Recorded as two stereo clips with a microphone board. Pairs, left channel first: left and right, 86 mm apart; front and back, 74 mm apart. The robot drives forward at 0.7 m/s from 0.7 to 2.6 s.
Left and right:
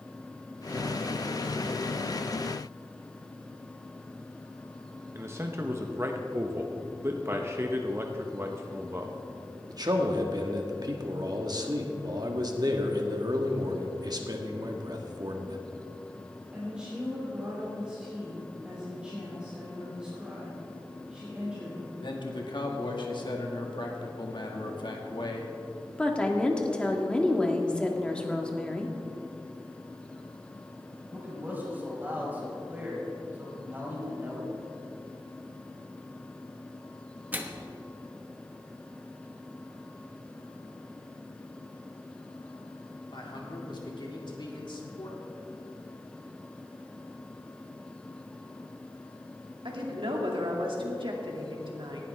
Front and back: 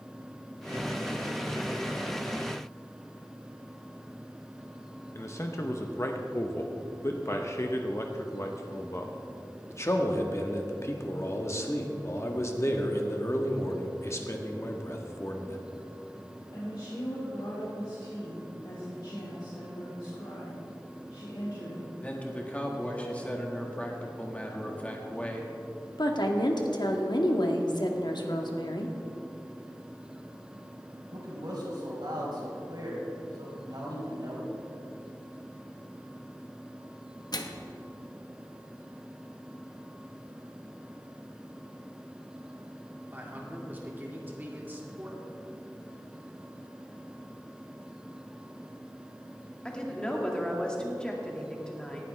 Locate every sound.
5.2 s a man speaking: 40° right, 0.8 m
9.7 s a man speaking: 50° right, 1.4 m
16.5 s a woman speaking: 10° right, 3 m
22.0 s a man speaking: 70° left, 1.7 m
26.0 s a woman speaking: 10° left, 1.4 m
31.1 s a man speaking: 160° right, 4 m
37.3 s a microwave: 20° right, 0.9 m
43.1 s a man speaking: 115° left, 2.5 m
49.6 s a woman speaking: 80° right, 2 m